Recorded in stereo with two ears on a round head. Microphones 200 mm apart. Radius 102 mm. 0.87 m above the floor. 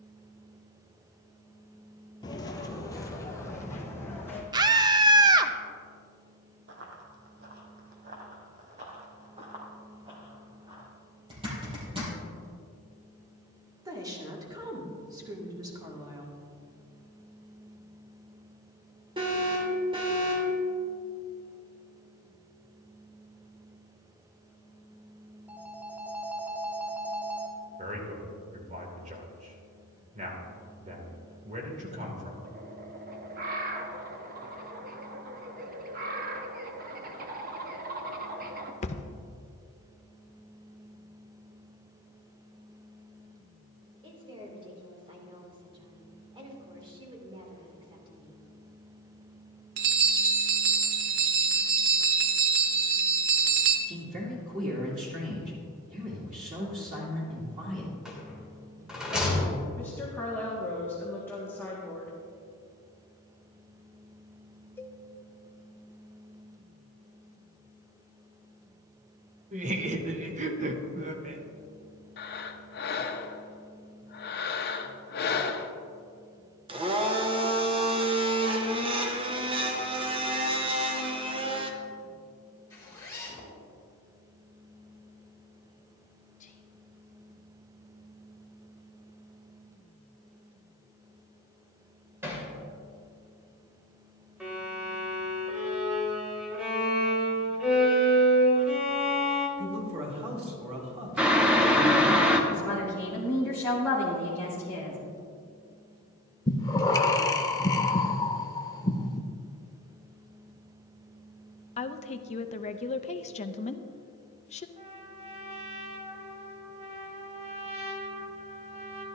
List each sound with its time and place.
2.2 s footsteps: 20° left (ahead or behind), 0.9 m; by 4.4 s 10° left (ahead or behind), 2 m
4.5 s a scream: 20° right (ahead or behind), 0.6 m
6.7 s running footsteps: 55° right (ahead or behind), 1.7 m; by 10.9 s 20° right (ahead or behind), 3.5 m
11.3 s a zipper: 25° right (ahead or behind), 4 m
13.8 s a woman speaking: 20° right (ahead or behind), 2.0 m
19.2 s an alarm: 25° right (ahead or behind), 4 m
25.5 s a phone ringing: 5° right (ahead or behind), 0.9 m
27.8 s a man speaking: 35° right (ahead or behind), 2.5 m
32.4 s a bird: 40° right (ahead or behind), 0.9 m
38.8 s a thud: 30° left (ahead or behind), 0.5 m
44.0 s a woman speaking: 25° right (ahead or behind), 2.5 m
49.8 s a bell: 55° right (ahead or behind), 0.8 m
53.9 s a man speaking: 35° right (ahead or behind), 2 m
58.0 s a rattle: 5° right (ahead or behind), 2.5 m
59.8 s a woman speaking: 10° left (ahead or behind), 1.7 m
64.8 s a cowbell: 10° left (ahead or behind), 0.8 m
69.5 s laughter: 35° right (ahead or behind), 0.9 m
72.2 s breathing: 45° left (ahead or behind), 0.7 m
76.7 s a blender: 25° right (ahead or behind), 0.9 m
82.7 s a zipper: 15° left (ahead or behind), 4 m
86.4 s whispering: 35° left (ahead or behind), 1.0 m
92.2 s hammering: 10° right (ahead or behind), 2.5 m
94.4 s a violin: 5° right (ahead or behind), 2.5 m
99.6 s a man speaking: 25° right (ahead or behind), 2 m
101.2 s boiling: 5° right (ahead or behind), 0.8 m
102.5 s a woman speaking: 10° left (ahead or behind), 2.5 m
106.5 s breathing: 15° left (ahead or behind), 0.6 m
111.8 s a woman speaking: 30° left (ahead or behind), 0.5 m
114.8 s a trumpet: 30° right (ahead or behind), 1.2 m